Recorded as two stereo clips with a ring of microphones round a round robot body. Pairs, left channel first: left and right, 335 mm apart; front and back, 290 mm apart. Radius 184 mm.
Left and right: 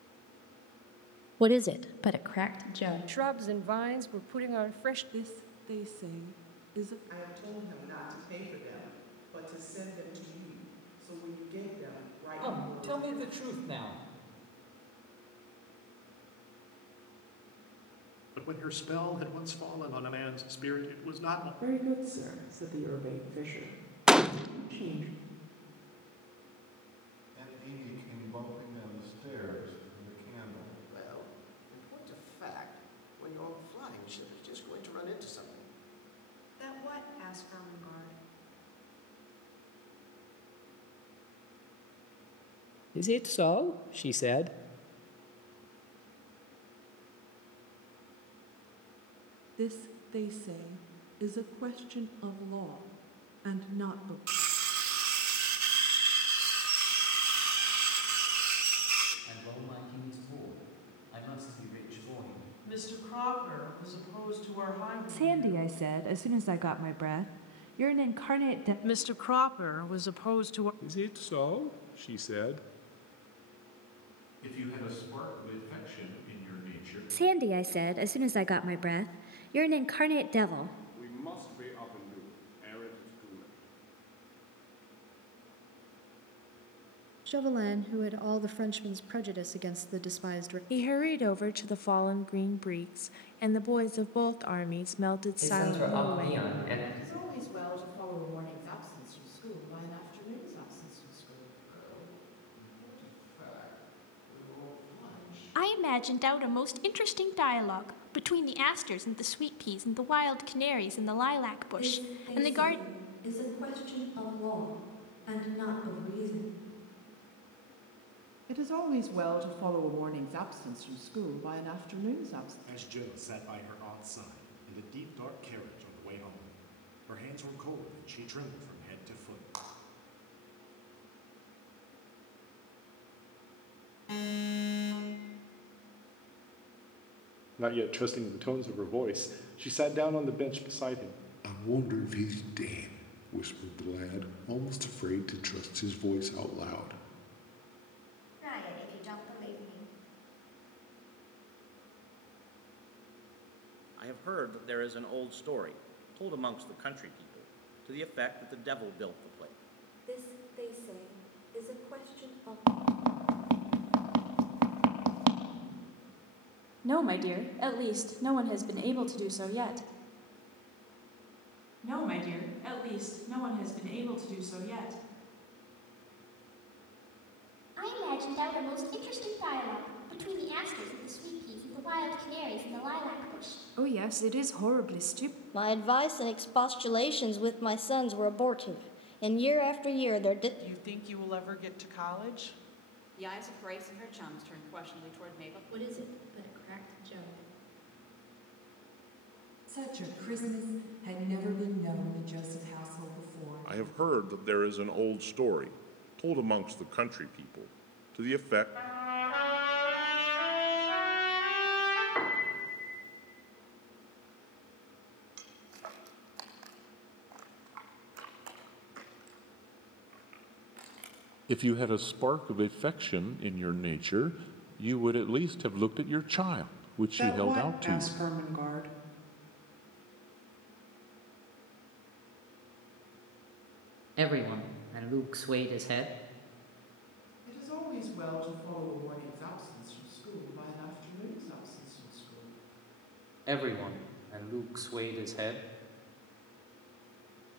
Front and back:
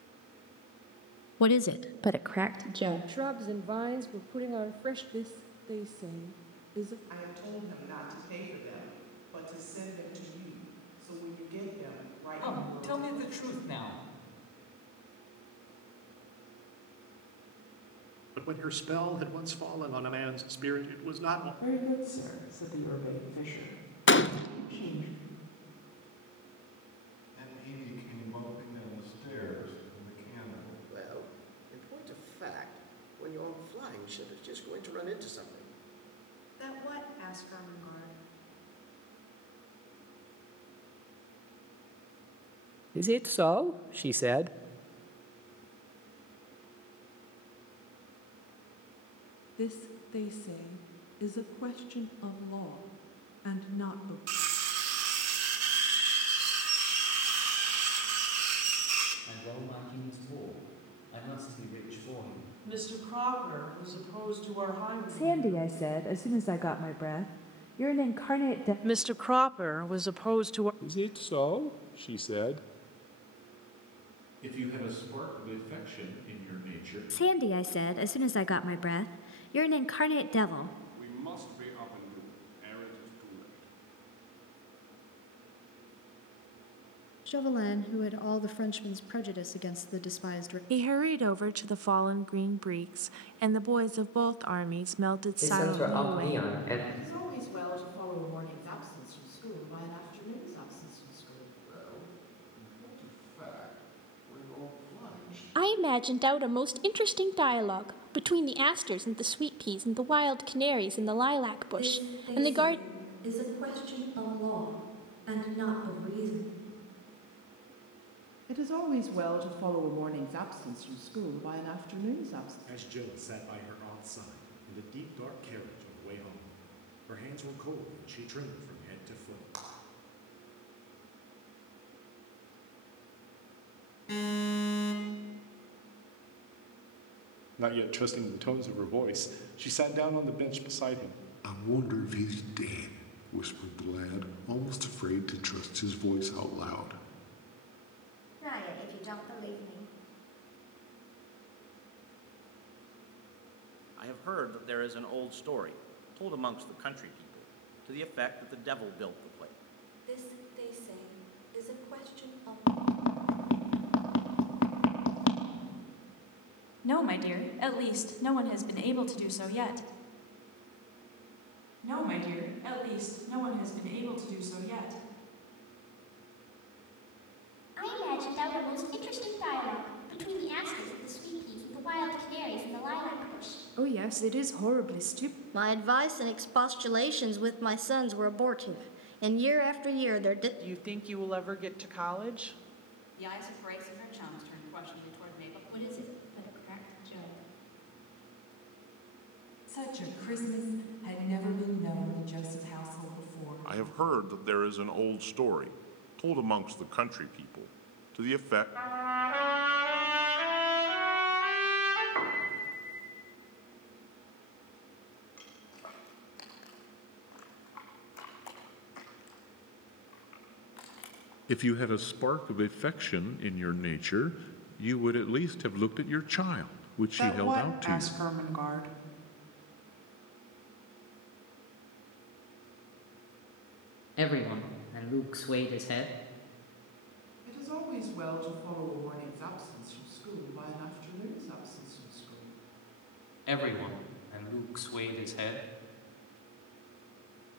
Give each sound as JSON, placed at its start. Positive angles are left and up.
{"t": 1.4, "sound": "a woman speaking", "azimuth_deg": -20, "distance_m": 0.6}
{"t": 3.1, "sound": "a woman speaking", "azimuth_deg": -105, "distance_m": 0.8}
{"t": 5.1, "sound": "a woman speaking", "azimuth_deg": -110, "distance_m": 1.1}
{"t": 7.1, "sound": "a woman speaking", "azimuth_deg": -145, "distance_m": 5.0}
{"t": 12.4, "sound": "a man speaking", "azimuth_deg": -15, "distance_m": 4.0}
{"t": 18.4, "sound": "a man speaking", "azimuth_deg": 140, "distance_m": 2.0}
{"t": 21.6, "sound": "a woman speaking", "azimuth_deg": -30, "distance_m": 2.5}
{"t": 24.1, "sound": "a gunshot", "azimuth_deg": -5, "distance_m": 0.6}
{"t": 27.4, "sound": "a man speaking", "azimuth_deg": -15, "distance_m": 8.0}
{"t": 30.9, "sound": "a man speaking", "azimuth_deg": 130, "distance_m": 3.5}
{"t": 36.6, "sound": "a woman speaking", "azimuth_deg": 40, "distance_m": 5.5}
{"t": 43.0, "sound": "a man speaking", "azimuth_deg": 110, "distance_m": 0.7}
{"t": 49.6, "sound": "a woman speaking", "azimuth_deg": -40, "distance_m": 1.3}
{"t": 54.3, "sound": "cutlery clinking", "azimuth_deg": -135, "distance_m": 1.0}
{"t": 59.2, "sound": "a man speaking", "azimuth_deg": 65, "distance_m": 4.5}
{"t": 62.6, "sound": "a woman speaking", "azimuth_deg": 110, "distance_m": 7.5}
{"t": 65.1, "sound": "a woman speaking", "azimuth_deg": -80, "distance_m": 0.8}
{"t": 68.8, "sound": "a woman speaking", "azimuth_deg": 95, "distance_m": 0.6}
{"t": 70.8, "sound": "a man speaking", "azimuth_deg": 65, "distance_m": 0.9}
{"t": 74.4, "sound": "a man speaking", "azimuth_deg": 115, "distance_m": 9.5}
{"t": 77.1, "sound": "a woman speaking", "azimuth_deg": -35, "distance_m": 0.7}
{"t": 81.0, "sound": "a man speaking", "azimuth_deg": 175, "distance_m": 3.0}
{"t": 87.3, "sound": "a woman speaking", "azimuth_deg": -40, "distance_m": 1.0}
{"t": 90.7, "sound": "a woman speaking", "azimuth_deg": 150, "distance_m": 0.6}
{"t": 95.4, "sound": "a man speaking", "azimuth_deg": 80, "distance_m": 4.5}
{"t": 96.9, "sound": "a woman speaking", "azimuth_deg": 35, "distance_m": 5.5}
{"t": 101.6, "sound": "a man speaking", "azimuth_deg": 90, "distance_m": 8.5}
{"t": 105.5, "sound": "a woman speaking", "azimuth_deg": 105, "distance_m": 0.9}
{"t": 111.8, "sound": "a woman speaking", "azimuth_deg": 135, "distance_m": 6.0}
{"t": 118.5, "sound": "a woman speaking", "azimuth_deg": -135, "distance_m": 1.4}
{"t": 122.7, "sound": "a man speaking", "azimuth_deg": -125, "distance_m": 3.0}
{"t": 129.6, "sound": "a clap", "azimuth_deg": -120, "distance_m": 4.0}
{"t": 134.1, "sound": "an alarm", "azimuth_deg": 55, "distance_m": 7.5}
{"t": 137.6, "sound": "a man speaking", "azimuth_deg": -175, "distance_m": 1.9}
{"t": 141.4, "sound": "a man speaking", "azimuth_deg": 25, "distance_m": 2.0}
{"t": 148.4, "sound": "a woman speaking", "azimuth_deg": 75, "distance_m": 8.0}
{"t": 154.0, "sound": "a man speaking", "azimuth_deg": -145, "distance_m": 1.1}
{"t": 160.1, "sound": "a woman speaking", "azimuth_deg": -175, "distance_m": 4.5}
{"t": 162.7, "sound": "tapping", "azimuth_deg": -55, "distance_m": 1.0}
{"t": 166.8, "sound": "a woman speaking", "azimuth_deg": -10, "distance_m": 1.7}
{"t": 171.8, "sound": "a woman speaking", "azimuth_deg": 180, "distance_m": 8.0}
{"t": 177.8, "sound": "a woman speaking", "azimuth_deg": -10, "distance_m": 8.0}
{"t": 183.8, "sound": "a woman speaking", "azimuth_deg": -130, "distance_m": 1.2}
{"t": 185.5, "sound": "a woman speaking", "azimuth_deg": 160, "distance_m": 1.1}
{"t": 190.6, "sound": "a woman speaking", "azimuth_deg": 95, "distance_m": 1.7}
{"t": 193.2, "sound": "a woman speaking", "azimuth_deg": 0, "distance_m": 3.5}
{"t": 195.7, "sound": "a woman speaking", "azimuth_deg": -35, "distance_m": 4.0}
{"t": 199.7, "sound": "a woman speaking", "azimuth_deg": -25, "distance_m": 8.0}
{"t": 203.7, "sound": "a man speaking", "azimuth_deg": -150, "distance_m": 0.6}
{"t": 208.8, "sound": "a trumpet", "azimuth_deg": 95, "distance_m": 7.0}
{"t": 212.2, "sound": "a piano", "azimuth_deg": 175, "distance_m": 3.0}
{"t": 215.4, "sound": "footsteps", "azimuth_deg": -85, "distance_m": 2.5}
{"t": 221.5, "sound": "a man speaking", "azimuth_deg": -20, "distance_m": 0.6}
{"t": 227.2, "sound": "a woman speaking", "azimuth_deg": -155, "distance_m": 2.5}
{"t": 234.2, "sound": "a man speaking", "azimuth_deg": -45, "distance_m": 1.2}
{"t": 237.5, "sound": "a woman speaking", "azimuth_deg": 145, "distance_m": 9.5}
{"t": 243.5, "sound": "a man speaking", "azimuth_deg": -10, "distance_m": 3.0}